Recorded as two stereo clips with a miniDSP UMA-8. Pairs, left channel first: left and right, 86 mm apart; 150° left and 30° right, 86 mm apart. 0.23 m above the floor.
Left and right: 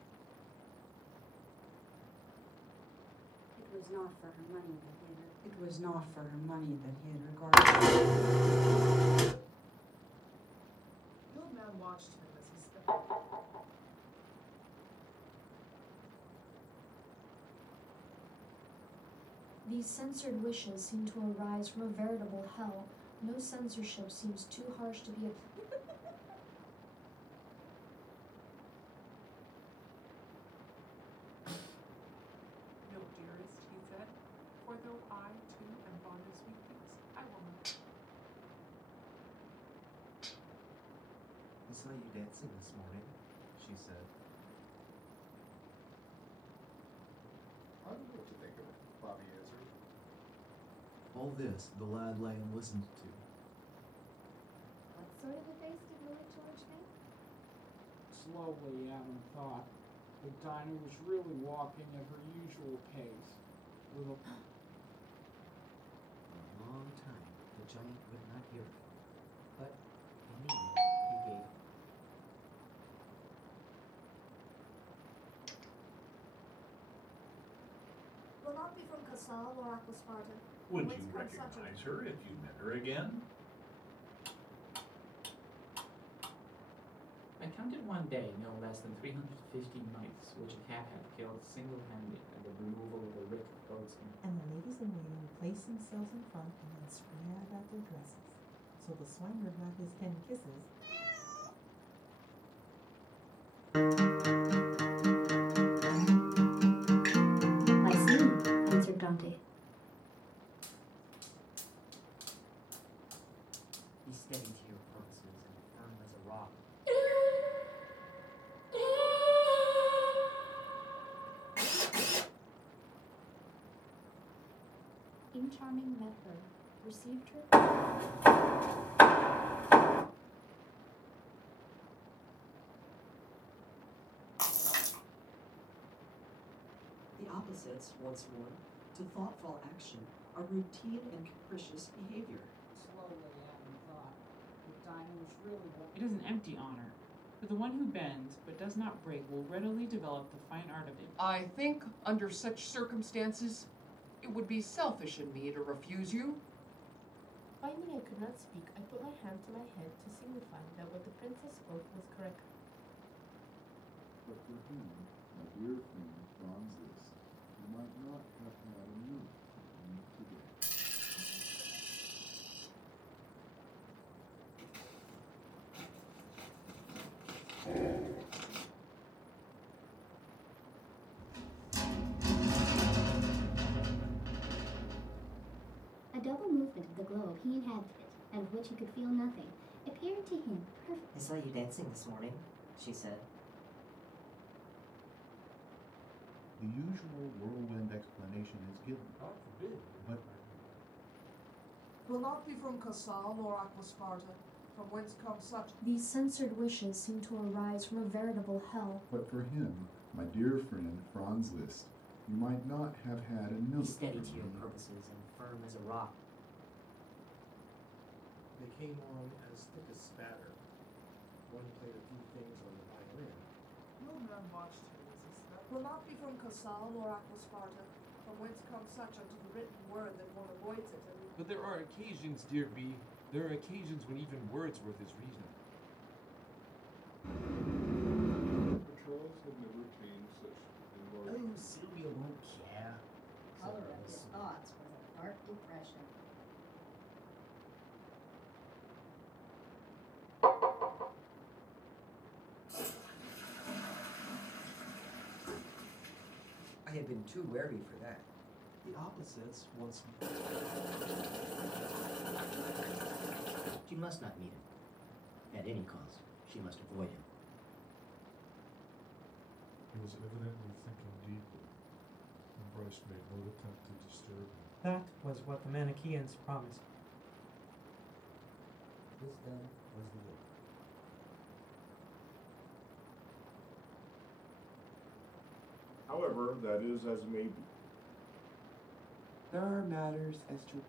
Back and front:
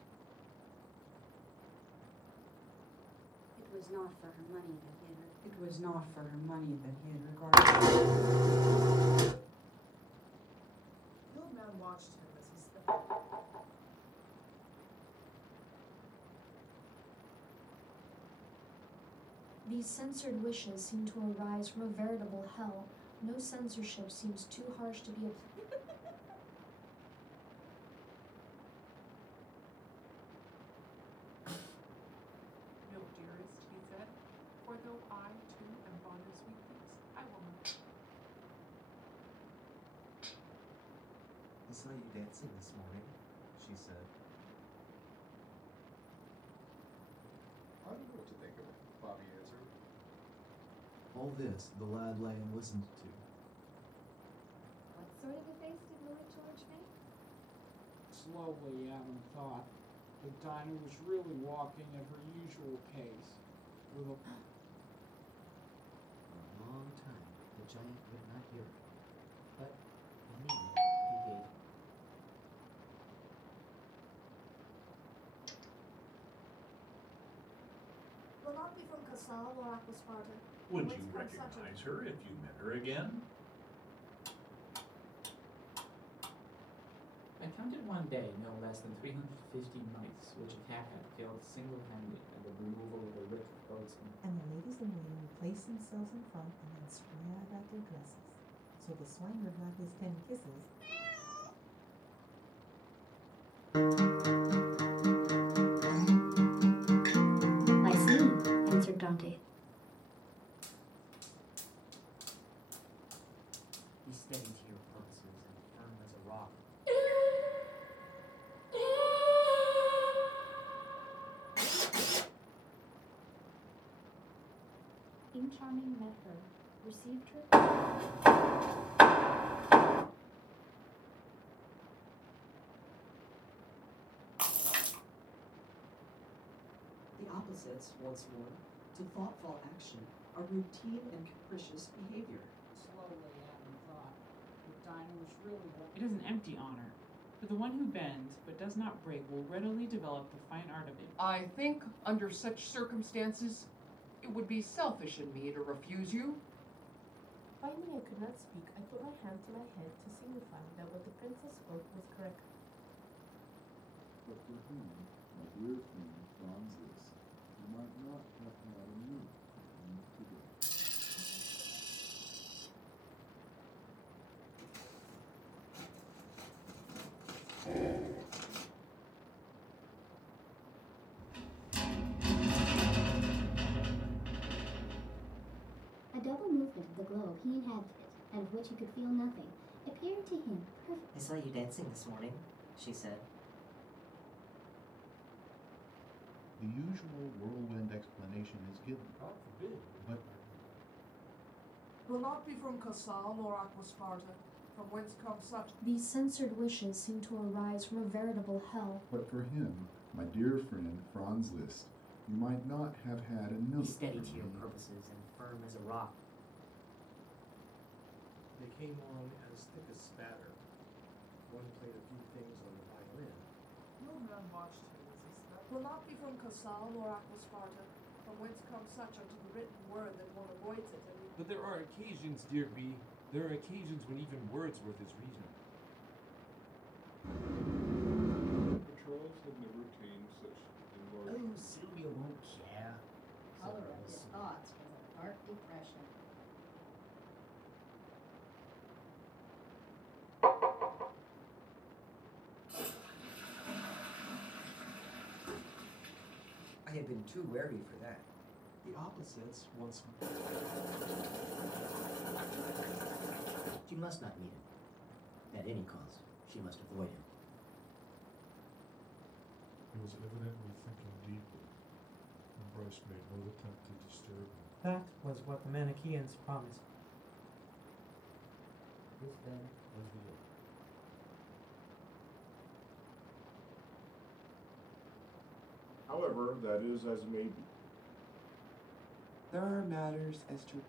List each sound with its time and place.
3.6 s a woman speaking: 50° left, 1.0 m
5.4 s a woman speaking: 165° right, 1.6 m
7.5 s a drill: straight ahead, 0.5 m
11.3 s a woman speaking: 170° right, 2.5 m
12.9 s tapping: 95° left, 0.6 m
19.6 s a woman speaking: 140° right, 1.4 m
25.6 s a giggle: 110° right, 0.7 m
31.5 s a snare drum: 95° left, 2.5 m
32.8 s a woman speaking: 60° right, 1.0 m
37.6 s dishes clattering: 5° right, 0.6 m
41.7 s a man speaking: 155° right, 2.5 m
47.8 s a man speaking: 40° left, 1.4 m
51.1 s a man speaking: straight behind, 2.5 m
54.9 s a woman speaking: 75° right, 1.0 m
58.1 s a woman speaking: 50° left, 1.0 m
64.2 s a gasp: straight ahead, 1.2 m
66.3 s a man speaking: 10° left, 1.1 m
70.5 s a doorbell: 140° right, 1.4 m
75.5 s a dropped coin: straight behind, 2.5 m
78.4 s a woman speaking: 140° left, 1.5 m
80.7 s a man speaking: 50° left, 1.6 m
84.2 s cutlery clinking: 160° right, 2.5 m
87.4 s a man speaking: 175° left, 2.5 m
94.2 s a woman speaking: 5° right, 1.2 m
100.8 s a cat meowing: 135° right, 1.2 m
103.7 s a guitar: straight behind, 0.8 m
107.8 s a woman speaking: 60° left, 1.1 m
110.6 s a pop: 150° right, 1.7 m
114.0 s a man speaking: 125° left, 1.3 m
116.9 s singing: 120° left, 2.0 m
121.6 s a drill: 135° left, 1.6 m
125.3 s a woman speaking: 5° left, 1.2 m
127.5 s hammering: 35° left, 0.8 m
134.4 s a splash: 45° left, 1.1 m
137.2 s a man speaking: straight behind, 3 m
142.8 s a woman speaking: 105° right, 1.4 m
145.9 s a woman speaking: 150° right, 1.1 m
151.2 s a woman speaking: 175° left, 0.9 m
157.6 s a woman speaking: straight ahead, 1.1 m
164.3 s a man speaking: 170° left, 2.5 m
170.6 s a dropped coin: 15° right, 0.7 m
174.6 s scissors: 160° right, 1.9 m
177.7 s breathing: 70° left, 0.9 m
181.2 s a rattle: 95° right, 0.8 m
186.1 s a woman speaking: 175° left, 2 m
191.1 s a man speaking: 120° right, 1.9 m
196.6 s a man speaking: 90° right, 1.0 m
199.2 s a man speaking: 45° right, 1.1 m
202.1 s a woman speaking: 90° left, 1.6 m
205.8 s a woman speaking: 125° left, 1.7 m
209.1 s a man speaking: 110° left, 1.0 m
213.8 s a man speaking: 140° right, 1.8 m
218.6 s a man speaking: 100° left, 1.2 m
224.0 s a woman speaking: 30° left, 2 m
225.7 s a woman speaking: 125° left, 1.0 m
231.4 s a man speaking: 25° right, 1.2 m
237.2 s a sliding door: 20° left, 1.7 m
238.9 s a man speaking: 105° left, 1.7 m
241.3 s a man speaking: 65° right, 1.0 m
243.4 s a woman speaking: 95° left, 2.5 m
250.4 s tapping: 80° left, 0.8 m
252.7 s a toilet flushing: 45° left, 0.8 m
256.9 s a man speaking: 150° right, 1.3 m
258.8 s a man speaking: 70° left, 2.0 m
260.2 s boiling: 175° right, 1.9 m
263.9 s a man speaking: 165° right, 2 m
269.9 s a man speaking: 50° right, 1.3 m
274.8 s a man speaking: 5° left, 1.2 m
279.2 s a man speaking: 80° right, 1.1 m
286.1 s a man speaking: 135° left, 1.5 m
289.5 s a woman speaking: 110° right, 1.0 m